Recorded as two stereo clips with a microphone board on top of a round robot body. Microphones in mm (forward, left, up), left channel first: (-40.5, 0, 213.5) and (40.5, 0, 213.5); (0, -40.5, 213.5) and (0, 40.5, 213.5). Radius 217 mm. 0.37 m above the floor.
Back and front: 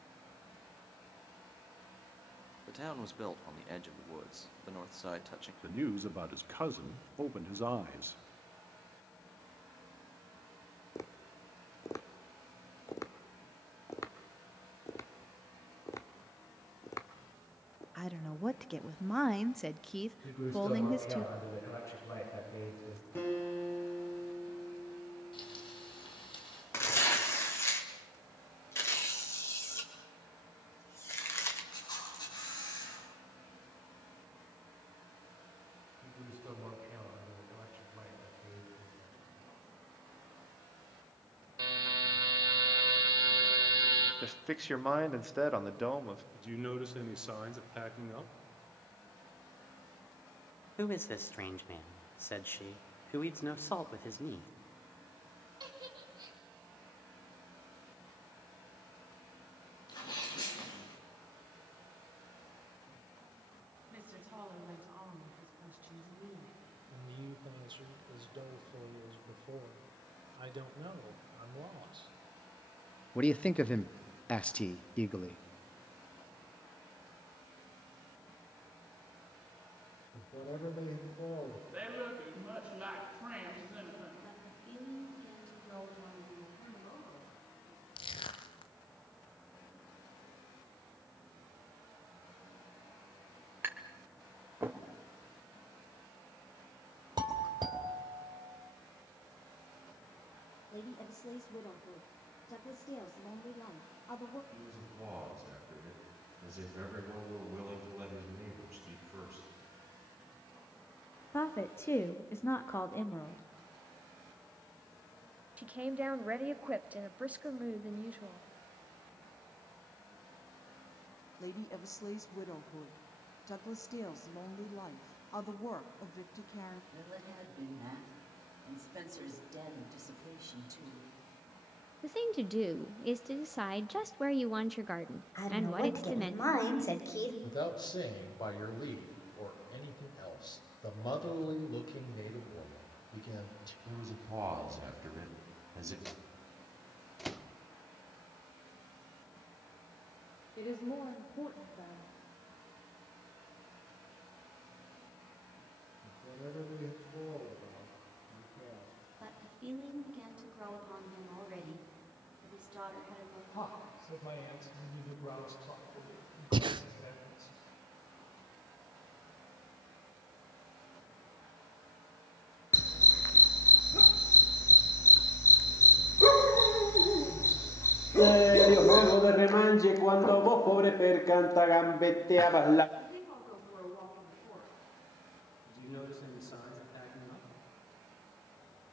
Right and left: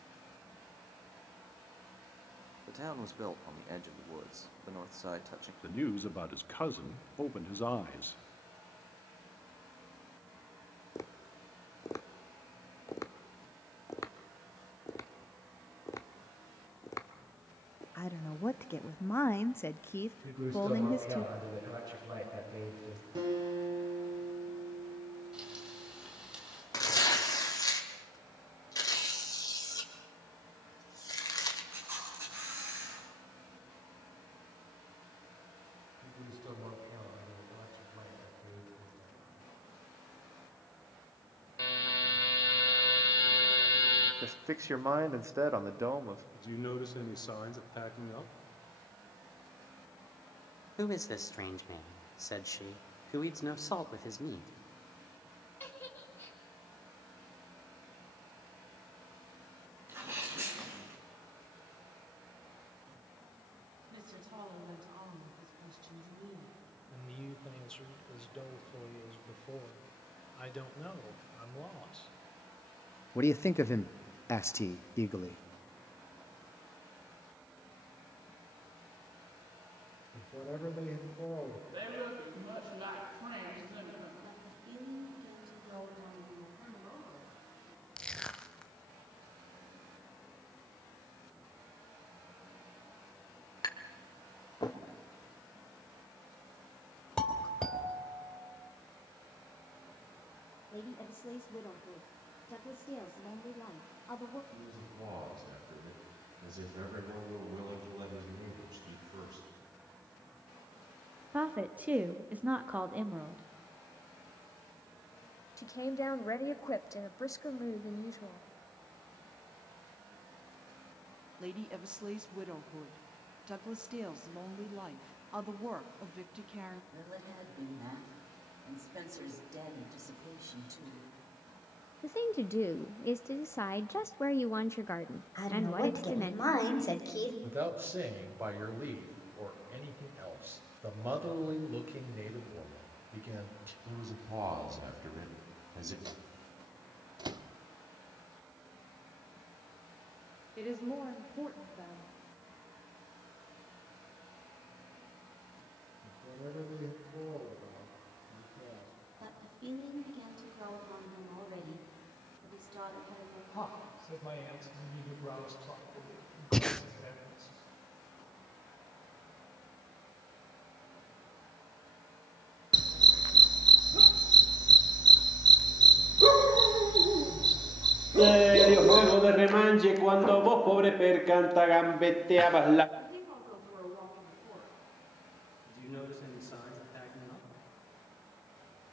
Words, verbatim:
The town was built on the edge of the woods, the north side touching. The news about his cousin opened his eyes. I don't know what to get with mine, said Keith, folding his two... under the electric light that bathed him. He grew still more pale under the electric light that bathed him. Just fix your mind instead on the dome of... Do you notice any signs of packing up? Who is this strange man, said she, who eats no salt with his meat? Mister Toller went on with his question to me. And you answered as dolefully as before. I don't know. I'm lost. What do you think of him? Asked he eagerly. Whatever they had quarreled. They look as much like friends than like the thin things growing on your handle. Lady Ebbslay's widowhood. Douglas Dale's manly life. Other work. There was a pause after it, as if everyone were willing to let his neighbor speak first. Prophet, too, is not called Emerald. She came down ready equipped in a brisker mood than usual. Lady Ebbslay's widowhood. Douglas Dale's lonely life. Other work of Victor Carrington. Well, it had been that. And Spencer's dead in dissipation, too. The thing to do is to decide just where you want your garden. I don't and know what, what to get with mine, said Keith. Without saying, by your leave, or anything else, the motherly-looking native woman began... There was a pause after it, as if... It is more important than... Whatever they had quarreled about, he passed. But a feeling began to grow upon him already, that his daughter had a more... Ha, said my aunt, knitting her brows thoughtfully in place examples. Eh, Dios nuevo de remanche cuando vos, pobre percanta, gambeteabas la... I think I'll go for a walk in the forest. Do you notice any signs of packing up?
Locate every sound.
2.7 s a man speaking: 85° left, 1.3 m
5.6 s a man speaking: 40° right, 1.1 m
10.9 s tapping: 135° right, 1.1 m
17.9 s a woman speaking: 100° right, 0.9 m
20.2 s a man speaking: 125° left, 6.5 m
23.1 s a guitar: 115° left, 6 m
25.3 s frying: 170° left, 3.5 m
26.7 s tearing paper: 125° right, 3 m
31.7 s a camera shutter: 150° left, 7.5 m
36.0 s a man speaking: 65° left, 7 m
41.6 s a buzzer: 40° right, 4 m
44.2 s a man speaking: 90° left, 1.6 m
46.3 s a man speaking: 80° right, 2.5 m
50.8 s a man speaking: 125° right, 1.6 m
55.6 s a giggle: 30° right, 3.5 m
59.9 s a sneeze: 150° left, 7 m
63.9 s a woman speaking: 70° left, 4 m
66.9 s a man speaking: 10° right, 2.5 m
73.2 s a man speaking: 115° right, 0.9 m
80.1 s a man speaking: 160° right, 3 m
81.7 s a woman speaking: 75° left, 7.5 m
84.2 s a woman speaking: 105° left, 8 m
86.6 s a woman speaking: 160° left, 4.5 m
88.0 s crushing: 170° right, 0.6 m
93.6 s tapping: 60° right, 2.5 m
97.2 s a doorbell: 10° right, 3.5 m
100.7 s a woman speaking: 145° right, 2 m
104.5 s a man speaking: 80° left, 7.5 m
111.3 s a woman speaking: 145° left, 1.6 m
115.6 s a woman speaking: 65° right, 1.6 m
121.4 s a woman speaking: 165° left, 1.5 m
126.9 s a woman speaking: 45° left, 4 m
132.0 s a woman speaking: 90° right, 0.8 m
135.3 s a woman speaking: 130° right, 3 m
137.4 s a man speaking: 150° left, 3.5 m
143.8 s a man speaking: 50° left, 4.5 m
146.1 s a microwave: 90° left, 1.1 m
150.6 s a woman speaking: straight behind, 2.5 m
156.0 s a man speaking: 115° left, 6 m
159.2 s a woman speaking: 75° left, 5 m
163.5 s a man speaking: 150° right, 4.5 m
166.5 s breathing: 10° right, 0.6 m
172.7 s a dog barking: 120° left, 2 m
178.2 s laughter: 175° left, 0.9 m
183.0 s a woman speaking: 130° left, 7 m
185.7 s a man speaking: 155° right, 5.5 m